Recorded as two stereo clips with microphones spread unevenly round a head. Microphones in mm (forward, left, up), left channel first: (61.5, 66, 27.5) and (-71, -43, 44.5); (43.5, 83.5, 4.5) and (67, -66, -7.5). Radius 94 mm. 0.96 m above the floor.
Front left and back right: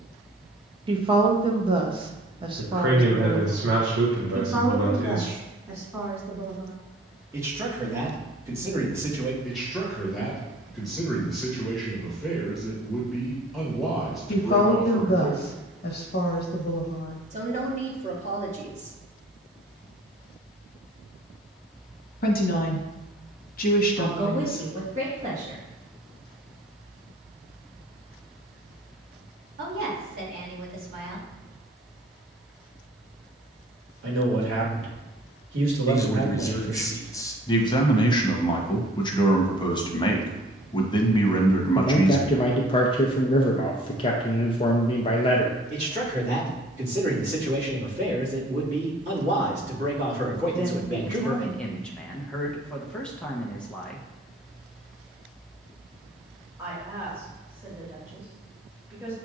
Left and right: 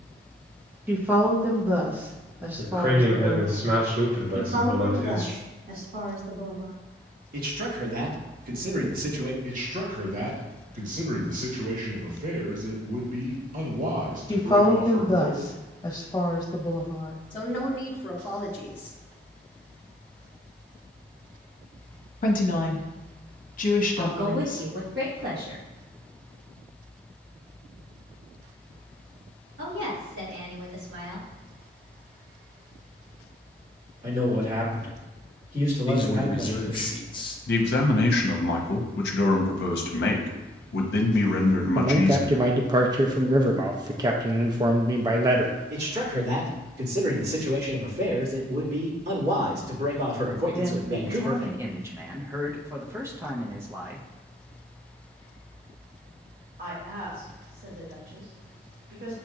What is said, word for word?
He followed them thus as The far as cranium the had been boulevard. smashed open by He some followed them blunt thus instrument. as far as the boulevard. It struck her that, considering the situation, It struck her that, considering the situation of affairs, it would be unwise to He break followed off them her thus appointment. as far as the boulevard. So no need for apologies. twenty-nine. Jewish I'll go with dumplings. you with great pleasure. Oh yes, said Annie with a smile. I know what happened. He used to love These to were the have reserved letters. seats. The examination of Michael, which Durham proposed to make, would then be rendered A much month after easier. my departure from Rivermouth, the captain informed me by letter. It struck her that, considering the situation of affairs, it would be unwise to break off her acquaintance Then with the Vancouver. Italian image man heard for the first time in his life. I ask, said the Duchess, because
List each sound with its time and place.
0.9 s a woman speaking: 125° right, 0.7 m
2.6 s a man speaking: 130° right, 1.0 m
4.3 s a woman speaking: 65° right, 2.5 m
7.3 s a man speaking: 65° right, 1.2 m
9.4 s a man speaking: 50° right, 1.3 m
14.3 s a woman speaking: 35° left, 1.2 m
17.3 s a woman speaking: straight behind, 1.2 m
22.2 s a woman speaking: 65° left, 0.9 m
24.0 s a woman speaking: 90° right, 1.3 m
29.6 s a woman speaking: 100° right, 1.8 m
34.0 s a man speaking: 145° right, 1.5 m
35.9 s a man speaking: 75° left, 0.7 m
37.5 s a man speaking: 100° left, 0.8 m
41.8 s a man speaking: 20° right, 0.5 m
45.7 s a man speaking: 90° right, 2 m
50.5 s a man speaking: 30° right, 0.6 m
56.6 s a woman speaking: 65° right, 1.7 m